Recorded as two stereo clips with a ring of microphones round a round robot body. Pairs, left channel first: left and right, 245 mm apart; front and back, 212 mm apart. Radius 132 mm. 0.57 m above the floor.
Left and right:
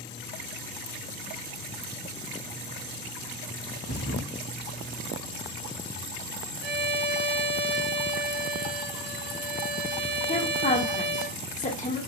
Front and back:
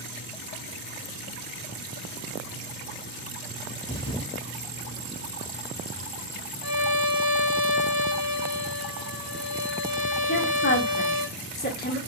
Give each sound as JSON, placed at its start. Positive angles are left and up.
{"t": 3.8, "sound": "a thud", "azimuth_deg": 70, "distance_m": 2.5}
{"t": 6.6, "sound": "a violin", "azimuth_deg": -60, "distance_m": 2.0}
{"t": 10.3, "sound": "a woman speaking", "azimuth_deg": 35, "distance_m": 1.5}